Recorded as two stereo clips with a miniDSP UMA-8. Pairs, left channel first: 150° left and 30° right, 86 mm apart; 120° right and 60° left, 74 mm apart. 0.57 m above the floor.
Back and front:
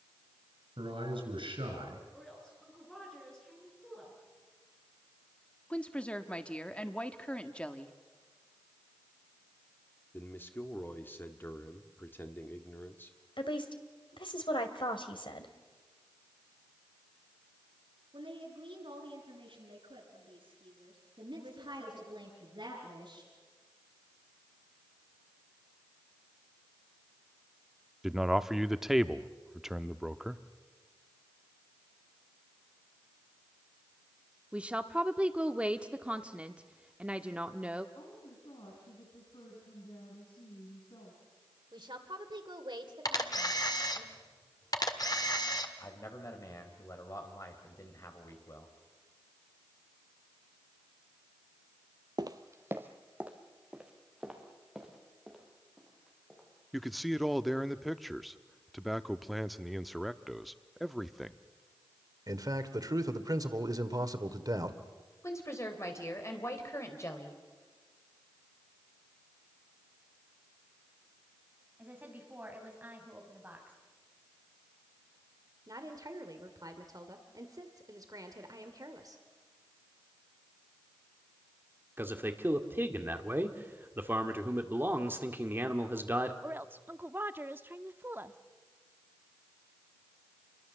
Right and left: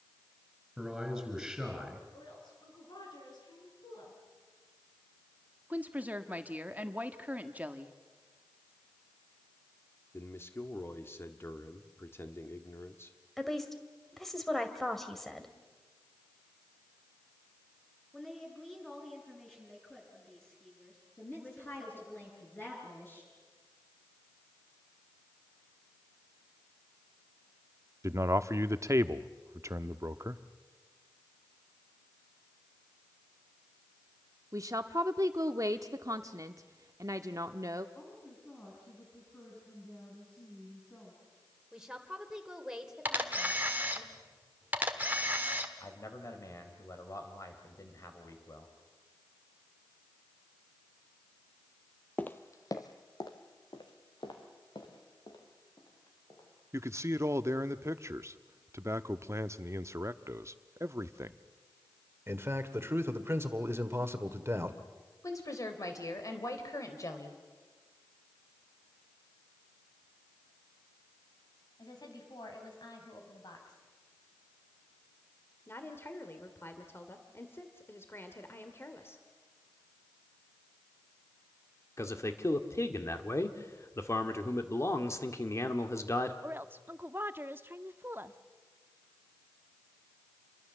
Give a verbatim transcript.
Her eyes were shy. Quince preserve, my dear, and white currant jelly. Then Miss Gilroy, said Durham, pretending ignorance. At least, this is what I thought he said. When they had gleaned all the information they could from these schemers, the Miss Pye was to blame for that wish. Did not offer you the table, returned the broker. We shall probably go away to the continent, and I do not know. I thought you would prefer to come down and see me yourself. We shall probably go away to the continent. I've never met a man who led a rotten life and didn't have a weak will. You could see it all there in the pictures. Tobacco plants and the insurrectos. Everything. In fact, the truth of the principle is impossible to doubt. Quince preserve, my dear, and white currant jelly. As I said before, it was I who opened the box. Not entirely, replied Matilda, and since it is granted, I am careless. Because if they kill a pig in that way, the farmer to whom it belongs, thinking the animal has died, or else Uncle Roger is trying to fool us.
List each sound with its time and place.
0.8 s a man speaking: 25° right, 6 m
2.1 s a woman speaking: 125° right, 8.5 m
5.7 s a woman speaking: 95° left, 1.3 m
10.1 s a man speaking: 155° right, 1.5 m
13.4 s a woman speaking: 155° left, 2 m
18.1 s a woman speaking: 35° right, 7 m
21.2 s a woman speaking: 60° right, 9.5 m
28.0 s a man speaking: 55° left, 0.8 m
34.5 s a woman speaking: 40° left, 0.9 m
38.0 s a woman speaking: 175° left, 5.5 m
41.7 s a woman speaking: 20° right, 2.5 m
43.0 s a camera shutter: 120° left, 1.7 m
45.8 s a man speaking: 160° right, 3 m
52.2 s footsteps: 50° right, 0.9 m; by 56.5 s 120° right, 6.5 m
56.7 s a man speaking: 60° left, 0.7 m
62.3 s a man speaking: 10° left, 1.6 m
65.2 s a woman speaking: 155° right, 3 m
71.8 s a woman speaking: 100° right, 5 m
75.7 s a woman speaking: 70° right, 2.0 m
82.0 s a man speaking: 85° right, 1.7 m
86.4 s a woman speaking: 20° left, 0.8 m